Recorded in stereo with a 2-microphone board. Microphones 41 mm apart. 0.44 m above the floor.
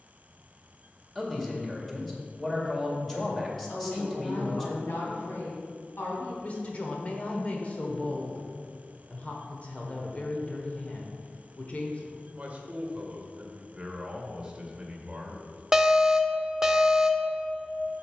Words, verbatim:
Of these encouragements, what are called drawbacks seem to be the most I'm not important. afraid. Mister John, may I make so bold?" And Hopkins held out a very dirty hand, which Ames My schoolfellows tell me there are almost as many barns.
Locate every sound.
1.1 s a man speaking: 5° left (ahead or behind), 1.8 m
3.7 s a woman speaking: 70° left (ahead or behind), 3 m
6.4 s a woman speaking: 35° left (ahead or behind), 1.2 m
12.3 s a man speaking: 35° right (ahead or behind), 1.3 m
13.7 s a man speaking: 20° right (ahead or behind), 1.5 m
15.7 s an alarm: 15° right (ahead or behind), 0.7 m